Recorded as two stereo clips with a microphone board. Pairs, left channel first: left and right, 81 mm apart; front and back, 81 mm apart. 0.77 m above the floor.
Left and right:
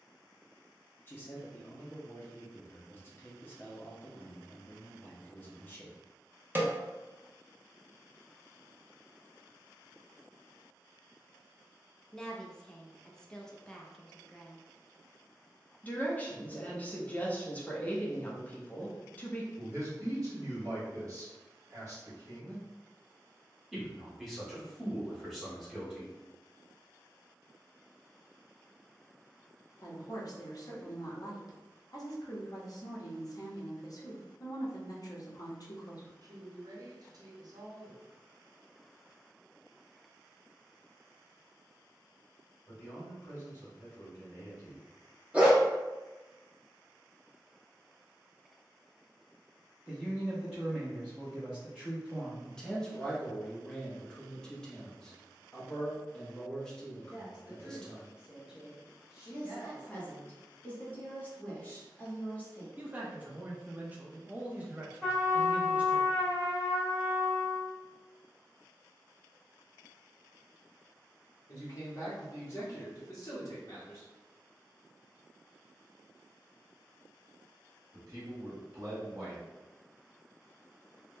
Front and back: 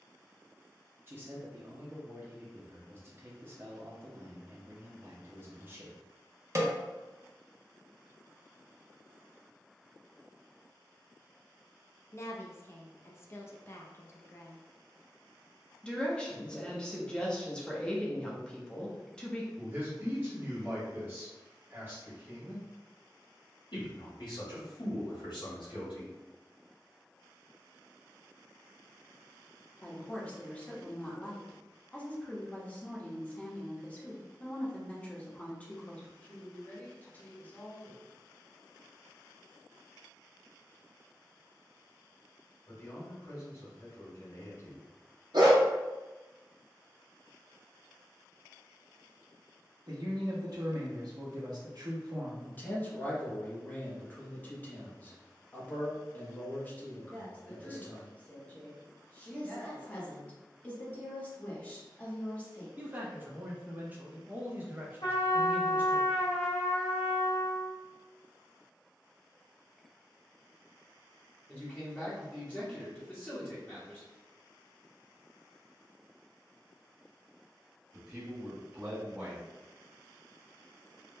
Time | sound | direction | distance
1.1 | a man speaking | 140° left | 0.6 m
6.5 | a snare drum | 145° right | 0.6 m
12.1 | a woman speaking | 15° left | 0.5 m
15.8 | a woman speaking | 60° left | 0.7 m
19.6 | a man speaking | 125° right | 1.5 m
23.7 | a man speaking | straight ahead | 1.6 m
29.8 | a woman speaking | 70° left | 0.8 m
36.2 | a woman speaking | 70° right | 0.8 m
42.7 | a man speaking | 45° left | 1.9 m
45.3 | a dog barking | 165° right | 0.9 m
49.9 | a man speaking | 170° right | 0.9 m
52.4 | a man speaking | 25° left | 0.8 m
57.1 | a woman speaking | 35° right | 1.0 m
59.3 | a woman speaking | 50° left | 0.9 m
62.8 | a man speaking | 140° right | 0.6 m
65.0 | a trumpet | 10° left | 1.5 m
71.5 | a man speaking | 65° left | 0.9 m
77.9 | a man speaking | 135° right | 1.5 m